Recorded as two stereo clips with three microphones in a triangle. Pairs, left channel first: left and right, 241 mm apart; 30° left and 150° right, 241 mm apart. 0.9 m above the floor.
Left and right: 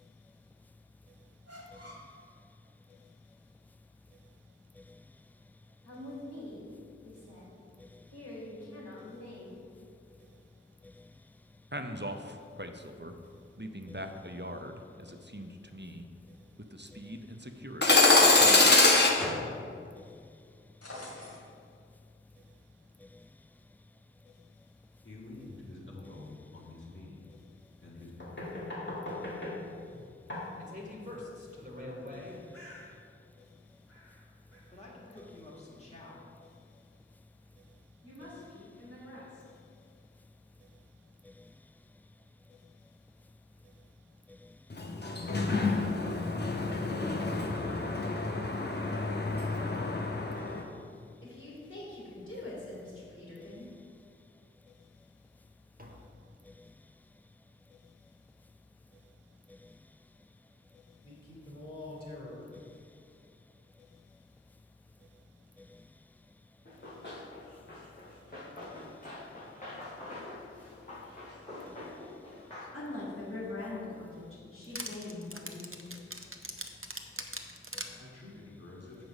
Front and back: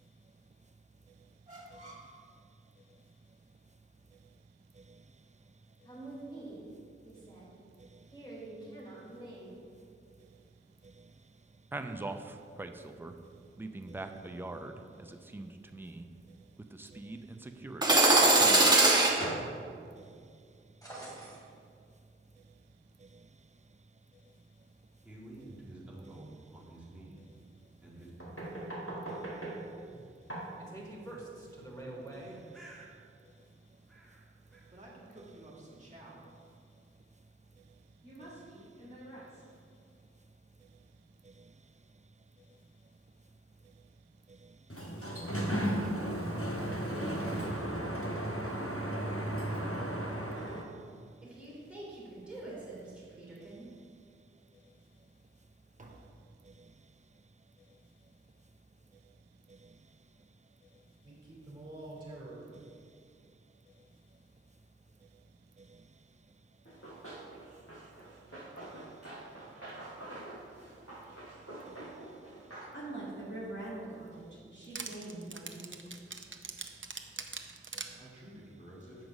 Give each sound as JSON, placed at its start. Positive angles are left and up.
{"t": 1.5, "sound": "a squeak", "azimuth_deg": -90, "distance_m": 1.4}
{"t": 5.8, "sound": "a woman speaking", "azimuth_deg": 100, "distance_m": 3.0}
{"t": 11.7, "sound": "a man speaking", "azimuth_deg": -70, "distance_m": 0.5}
{"t": 17.8, "sound": "hammering", "azimuth_deg": 140, "distance_m": 1.0}
{"t": 19.2, "sound": "a gunshot", "azimuth_deg": 0, "distance_m": 0.8}
{"t": 20.8, "sound": "a drawer", "azimuth_deg": 105, "distance_m": 2.0}
{"t": 25.1, "sound": "a man speaking", "azimuth_deg": 125, "distance_m": 1.9}
{"t": 28.2, "sound": "knocking", "azimuth_deg": 55, "distance_m": 1.5}
{"t": 30.6, "sound": "a man speaking", "azimuth_deg": -45, "distance_m": 1.4}
{"t": 32.5, "sound": "a bird", "azimuth_deg": 120, "distance_m": 2.0}
{"t": 34.7, "sound": "a man speaking", "azimuth_deg": 150, "distance_m": 1.9}
{"t": 38.0, "sound": "a woman speaking", "azimuth_deg": 90, "distance_m": 2.5}
{"t": 44.7, "sound": "a sliding door", "azimuth_deg": 50, "distance_m": 0.7}
{"t": 51.2, "sound": "a woman speaking", "azimuth_deg": 125, "distance_m": 3.5}
{"t": 55.8, "sound": "tapping", "azimuth_deg": -115, "distance_m": 0.8}
{"t": 61.0, "sound": "a man speaking", "azimuth_deg": 140, "distance_m": 3.0}
{"t": 66.7, "sound": "running footsteps", "azimuth_deg": 55, "distance_m": 3.0}
{"t": 72.7, "sound": "a woman speaking", "azimuth_deg": 65, "distance_m": 2.0}
{"t": 74.8, "sound": "crushing", "azimuth_deg": -115, "distance_m": 0.6}
{"t": 78.0, "sound": "a man speaking", "azimuth_deg": 90, "distance_m": 2.0}